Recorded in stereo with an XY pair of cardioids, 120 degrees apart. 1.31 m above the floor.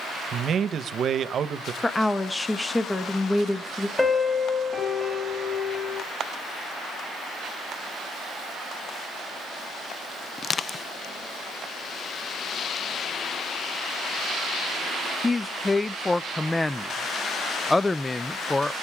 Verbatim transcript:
He made his way out of the... For hours she shivered and waited for the... He's paid for commandment, other men for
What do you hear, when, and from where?
0.3 s a man speaking: 45° right, 1.3 m
1.8 s a woman speaking: 15° left, 1.8 m
4.0 s a piano: 15° left, 3.5 m
10.4 s crushing: 35° left, 0.6 m
15.2 s a man speaking: 15° left, 0.5 m